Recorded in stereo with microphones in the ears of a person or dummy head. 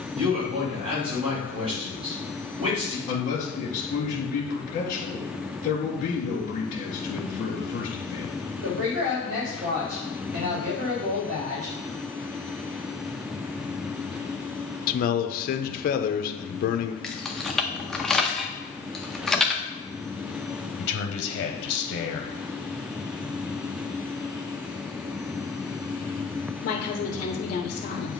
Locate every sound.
0.2 s a man speaking: 35° right (ahead or behind), 3 m
3.1 s a man speaking: 50° left (ahead or behind), 1.6 m
8.6 s a woman speaking: 65° right (ahead or behind), 3 m
14.9 s a man speaking: 50° left (ahead or behind), 0.8 m
17.0 s keys jangling: centre (ahead or behind), 0.6 m
20.8 s a man speaking: 65° left (ahead or behind), 0.9 m
26.6 s a woman speaking: 50° left (ahead or behind), 0.9 m